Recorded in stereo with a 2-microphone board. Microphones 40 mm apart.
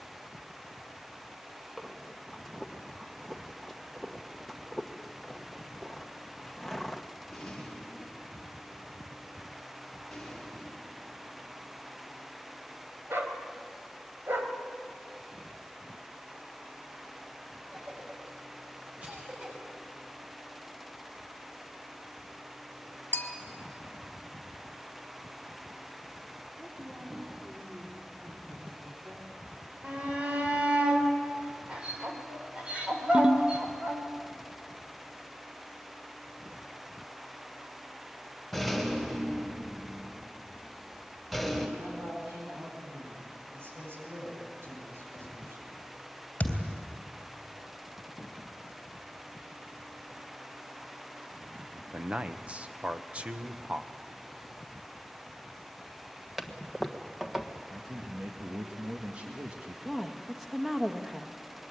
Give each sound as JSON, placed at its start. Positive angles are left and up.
{"t": 1.8, "sound": "breathing", "side_deg": 0, "distance_m": 1.1}
{"t": 7.3, "sound": "a rattle", "side_deg": 10, "distance_m": 4.5}
{"t": 13.1, "sound": "a dog barking", "side_deg": -70, "distance_m": 3.0}
{"t": 17.7, "sound": "a cough", "side_deg": -40, "distance_m": 6.0}
{"t": 23.1, "sound": "a bell", "side_deg": 55, "distance_m": 2.0}
{"t": 26.6, "sound": "a woman speaking", "side_deg": -35, "distance_m": 3.5}
{"t": 29.8, "sound": "a shout", "side_deg": -30, "distance_m": 5.0}
{"t": 33.1, "sound": "a ringtone", "side_deg": -20, "distance_m": 0.8}
{"t": 38.5, "sound": "a rattle", "side_deg": -5, "distance_m": 4.0}
{"t": 41.8, "sound": "a man speaking", "side_deg": -75, "distance_m": 9.5}
{"t": 46.4, "sound": "a thud", "side_deg": 35, "distance_m": 3.0}
{"t": 51.9, "sound": "a man speaking", "side_deg": -30, "distance_m": 1.3}
{"t": 56.4, "sound": "a toilet flushing", "side_deg": -5, "distance_m": 1.4}
{"t": 57.7, "sound": "a man speaking", "side_deg": -35, "distance_m": 1.7}
{"t": 59.9, "sound": "a woman speaking", "side_deg": -5, "distance_m": 1.8}